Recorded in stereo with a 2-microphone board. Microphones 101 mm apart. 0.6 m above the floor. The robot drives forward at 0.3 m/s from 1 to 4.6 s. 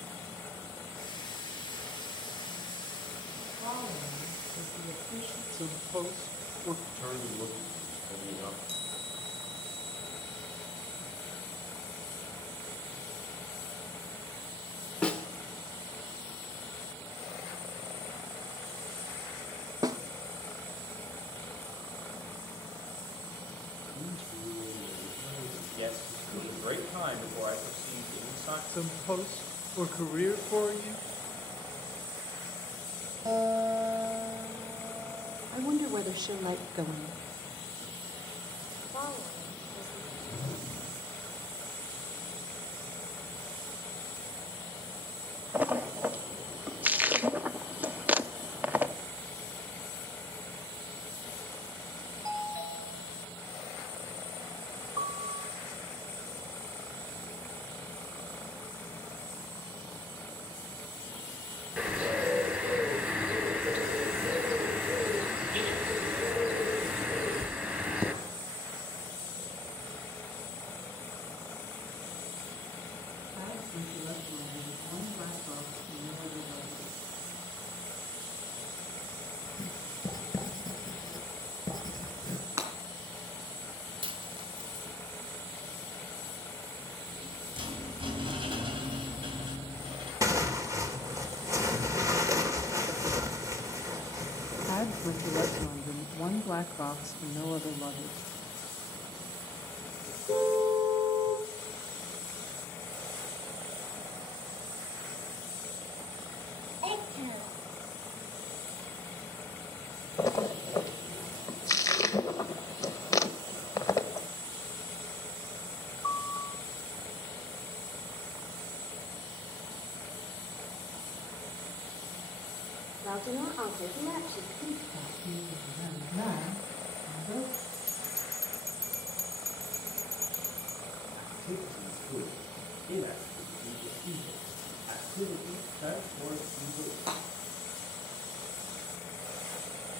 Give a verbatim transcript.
Following is the efficient. So post or turn and look coming up. Yes, it was a great time before I proceed in science. Some post or career for you? I wonder whether she'll like going. Following. With the West London, one black box and no other luggage. Maintenant, en fait, là, j'ai pris ça. Là, là. Activity is good. Inactivity is evil. Activity transforms evil.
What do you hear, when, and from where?
3.3 s a woman speaking: 80° right, 7.5 m
5.5 s a man speaking: 35° right (ahead or behind), 1.4 m
6.8 s a man speaking: 15° right (ahead or behind), 3.5 m
8.7 s a chime: 70° right (ahead or behind), 5 m
15.0 s a snare drum: 10° left (ahead or behind), 1.4 m
19.8 s a snare drum: 40° right (ahead or behind), 0.6 m
23.9 s a man speaking: 75° right (ahead or behind), 4 m
25.8 s a man speaking: 65° right (ahead or behind), 3.5 m
28.7 s a man speaking: 15° left (ahead or behind), 1.6 m
33.2 s a guitar: 40° right (ahead or behind), 3 m
35.5 s a woman speaking: 45° right (ahead or behind), 1.6 m
38.7 s a woman speaking: 35° left (ahead or behind), 2.5 m
40.1 s a whoosh: 55° left (ahead or behind), 0.5 m
45.5 s a splash: 15° right (ahead or behind), 0.8 m
52.2 s a doorbell: 35° right (ahead or behind), 3 m
55.0 s a piano: 50° right (ahead or behind), 1.6 m
61.8 s a bird: 15° right (ahead or behind), 3.5 m
73.3 s a woman speaking: 30° right (ahead or behind), 8 m
79.5 s writing: 40° left (ahead or behind), 5 m
82.6 s breaking glass: 30° right (ahead or behind), 3 m
84.0 s a dropped coin: 60° right (ahead or behind), 1.6 m
87.0 s a rattle: 60° right (ahead or behind), 3 m
90.2 s tearing paper: 35° right (ahead or behind), 2.5 m
94.7 s a woman speaking: 30° left (ahead or behind), 1.1 m
100.3 s a car horn: 55° right (ahead or behind), 7 m
106.8 s a child speaking: 75° right (ahead or behind), 1.8 m
110.2 s a splash: 35° left (ahead or behind), 1.1 m
116.0 s a piano: 25° left (ahead or behind), 1.0 m
123.0 s a woman speaking: 10° right (ahead or behind), 2 m
124.6 s a woman speaking: 25° right (ahead or behind), 5 m
127.5 s a bell: centre (ahead or behind), 1.3 m
131.2 s a man speaking: 75° right (ahead or behind), 4.5 m
137.1 s breaking glass: 70° right (ahead or behind), 8.5 m